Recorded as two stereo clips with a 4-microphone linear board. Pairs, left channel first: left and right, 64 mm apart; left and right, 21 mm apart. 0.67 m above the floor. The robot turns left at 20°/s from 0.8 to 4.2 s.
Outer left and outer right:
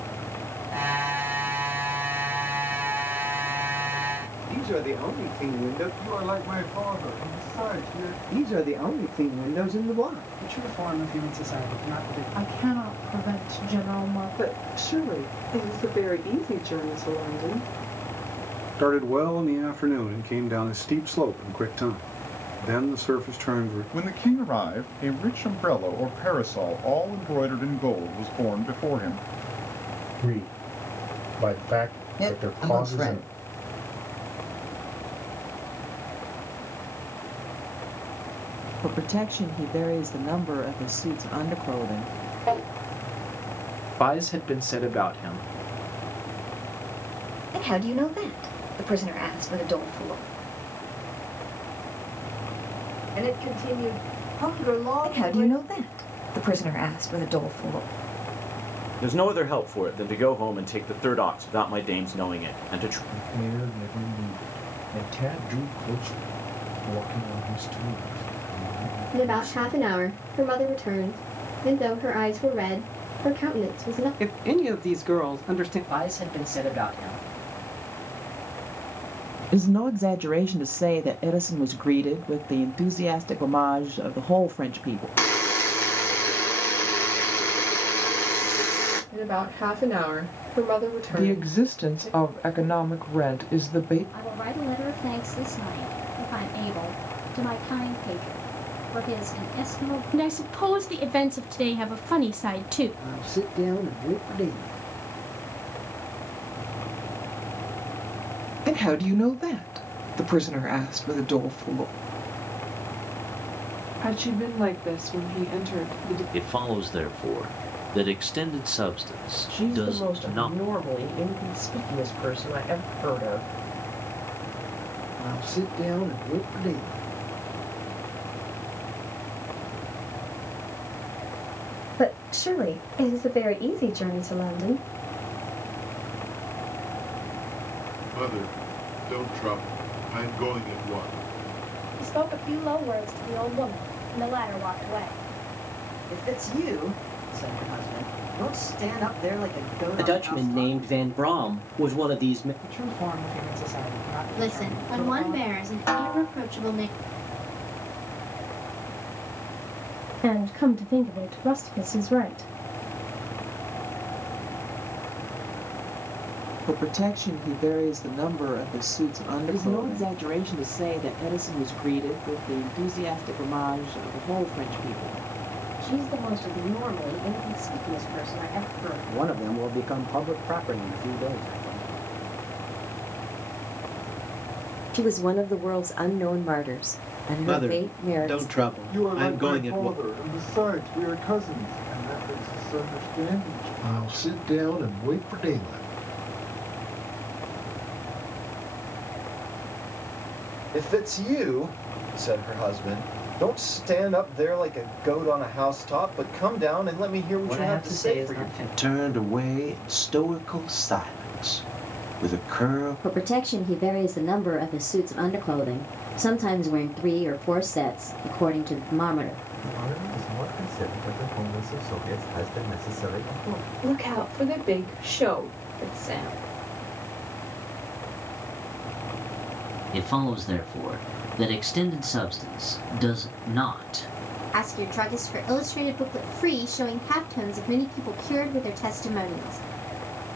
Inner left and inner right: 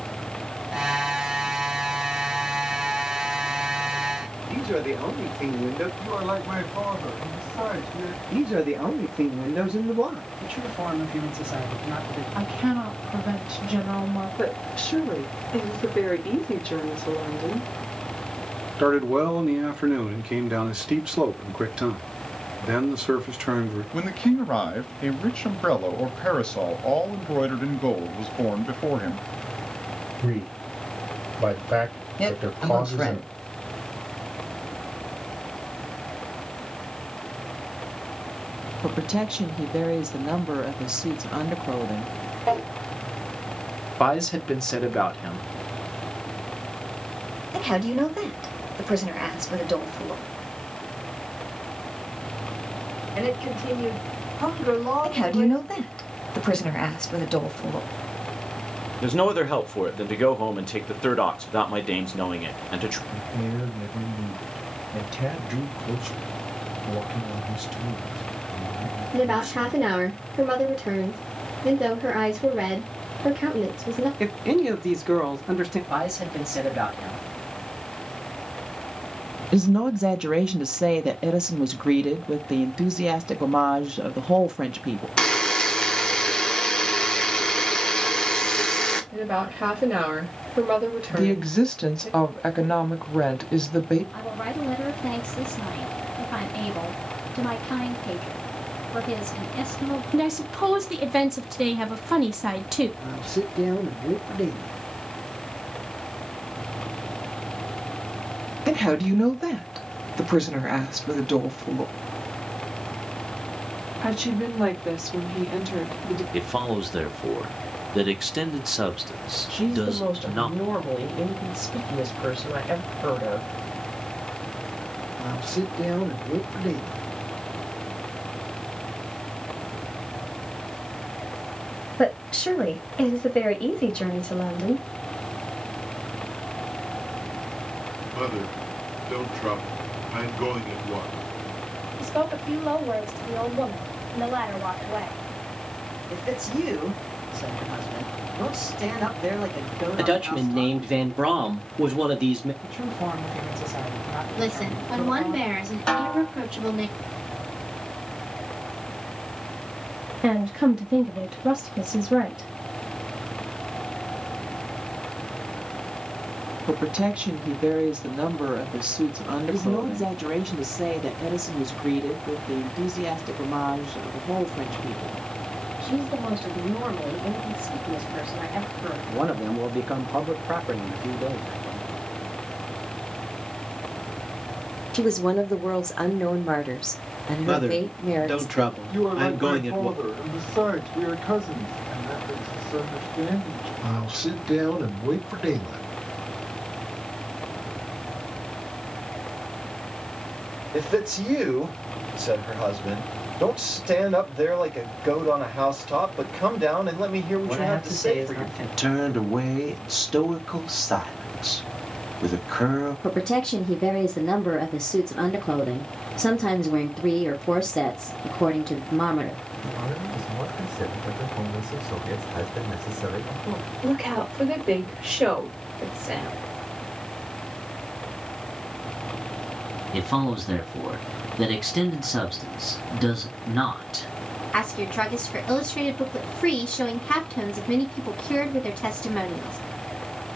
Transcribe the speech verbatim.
These are the only clean windows. You are like my father. And besides, you're... These are the only clean windows in the block. But you're a foreign of human society, not the big. I cannot prevent General Monk. But surely, it was a very easy journey to London. Started well in the afternoon and came down a steep slope in quick time. Then the surface turned... When the king arrived, a rich umbrella or parasol, all embroidered in gold, was borne before him. Read. By the fact yep, that their causes... And for protection, he varies the number of his suit's underclothing. Spies had been set about him. And how do you know that? The prisoner asked with a doleful look. And it continued, hunger long... And how do you know that? The prisoner asked with a doleful look. There's no other help for it than to go home and take the third ox without my dames knowing it, and to tr... The air never moved, and Tad drew closer, walking on his toes. In about half an hour, her mother returned, and though her eyes were red, her countenance was not... If any of these girls understand... Spies had been said about him. It is no exaggeration to say that Edison was greeted with the enthusiastic homage of the whole French people. In about half an hour, her mother returned. The existence of economic rent is the bait. I will write a letter of thanks this night, if I'm able, to my kind patron, for his inestimable... And I suppose the events of today have a funny side, too. I'll sit down and wait for dinner. And how do you know that? The prisoner asked with a doleful look. Had she been like this when he entered the... It follows, therefore, that extended substance She's does the most not... abnormally inconspicuous person I ever heard of. I'll sit down and wait for dinner. But surely, it is a very easy journey to London. Mother, don't trouble. I am going at once. He spoke a few low words to the old woman, and the latter walked away. If it's you, said her husband, don't stand up there like a goat. A Dutchman named Van Brom was one of these... The true form of human society cannot be... Listen, when one bears an irreproachable name... And come to think of it, Rusticus is right. For protection, he varies the number of his suits of underclothing. It is no exaggeration to say that Edison was greeted with the enthusiastic homage of the whole French people. She's the most abnormally inconspicuous person I ever heard of. One of them will become public property in a few days, I think. She was one of the world's unknown martyrs, and her Mother, fate merits... don't trouble. You are I'm like going my father, and besides, we are cousins, and that makes us understand each other. I'll sit down and wait for daylight. If it's you, said her husband, don't stand up there like a goat on a housetop, but come down and let me hear what, what you have, have to say, say for your... He turned away in stoical silence, with a curl... For protection, he varies the number of his suits of underclothing, sometimes wearing three or four sets, according to the thermometer. The Army does not consider that the homeless of Soviets has been necessary employment. Look out for the big show, said Sam. It follows, therefore, that extended substance does not... Ask your druggist for illustrated booklet free showing halftones of many people cured with their testimonials.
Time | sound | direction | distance
4.5 | a man speaking | 50° right (ahead or behind) | 2.5 m
6.0 | a man speaking | 35° right (ahead or behind) | 2.5 m
8.3 | a man speaking | 50° right (ahead or behind) | 0.7 m
10.4 | a man speaking | 60° right (ahead or behind) | 1.9 m
12.3 | a woman speaking | 40° right (ahead or behind) | 1.0 m
14.4 | a woman speaking | 45° left (ahead or behind) | 1.4 m
18.8 | a man speaking | 40° right (ahead or behind) | 0.9 m
23.9 | a man speaking | 40° left (ahead or behind) | 0.7 m
30.2 | a man speaking | 50° right (ahead or behind) | 2.5 m
32.2 | a man speaking | 55° left (ahead or behind) | 0.8 m
38.8 | a woman speaking | 35° right (ahead or behind) | 0.6 m
42.5 | a drawer | 15° right (ahead or behind) | 1.2 m
44.0 | a man speaking | 25° left (ahead or behind) | 0.8 m
47.5 | a woman speaking | 20° right (ahead or behind) | 1.2 m
53.1 | a woman speaking | 50° right (ahead or behind) | 2.5 m
55.0 | a woman speaking | 35° left (ahead or behind) | 0.7 m
59.0 | a man speaking | 40° left (ahead or behind) | 0.7 m
63.1 | a man speaking | 25° right (ahead or behind) | 1.5 m
69.1 | a woman speaking | 25° right (ahead or behind) | 0.9 m
74.2 | a man speaking | 10° right (ahead or behind) | 0.7 m
75.9 | a man speaking | 25° right (ahead or behind) | 2.5 m
79.5 | a woman speaking | 30° right (ahead or behind) | 0.5 m
85.2 | a buzzer | 35° left (ahead or behind) | 0.8 m
89.1 | a woman speaking | 50° right (ahead or behind) | 1.4 m
91.1 | a woman speaking | 30° left (ahead or behind) | 0.7 m
94.1 | a woman speaking | 45° left (ahead or behind) | 1.3 m
100.1 | a woman speaking | 15° right (ahead or behind) | 0.7 m
103.0 | a man speaking | 20° left (ahead or behind) | 0.8 m
108.7 | a woman speaking | 10° right (ahead or behind) | 0.9 m
114.0 | a woman speaking | 20° right (ahead or behind) | 1.2 m
116.3 | a man speaking | 15° right (ahead or behind) | 0.6 m
119.5 | a woman speaking | 20° right (ahead or behind) | 1.5 m
125.2 | a man speaking | 20° left (ahead or behind) | 1.5 m
132.0 | a woman speaking | 50° left (ahead or behind) | 1.1 m
138.1 | a man speaking | 30° right (ahead or behind) | 2.5 m
142.0 | a woman speaking | 40° right (ahead or behind) | 2 m
146.1 | a man speaking | 35° right (ahead or behind) | 1.5 m
150.0 | a man speaking | 45° right (ahead or behind) | 1.1 m
152.6 | a man speaking | 25° right (ahead or behind) | 2 m
154.4 | a woman speaking | 50° right (ahead or behind) | 1.7 m
155.9 | a snare drum | 40° left (ahead or behind) | 1.2 m
160.2 | a woman speaking | 35° right (ahead or behind) | 0.8 m
166.7 | a woman speaking | 55° right (ahead or behind) | 0.8 m
169.5 | a woman speaking | 20° right (ahead or behind) | 0.7 m
175.8 | a woman speaking | 60° right (ahead or behind) | 1.7 m
179.1 | a man speaking | 50° right (ahead or behind) | 0.7 m
184.9 | a woman speaking | 30° left (ahead or behind) | 0.7 m
187.4 | a man speaking | 10° right (ahead or behind) | 0.9 m
188.9 | a man speaking | 55° right (ahead or behind) | 2 m
193.8 | a man speaking | 30° right (ahead or behind) | 1.4 m
200.7 | a man speaking | 45° right (ahead or behind) | 2.5 m
207.4 | a man speaking | 5° right (ahead or behind) | 1.9 m
208.8 | a woman speaking | 10° right (ahead or behind) | 1.0 m
213.0 | a woman speaking | 25° left (ahead or behind) | 0.7 m
219.6 | a man speaking | 50° right (ahead or behind) | 2.5 m
223.8 | a woman speaking | 50° right (ahead or behind) | 2.5 m
229.9 | a man speaking | 5° left (ahead or behind) | 1.1 m
234.5 | a woman speaking | 55° left (ahead or behind) | 1.2 m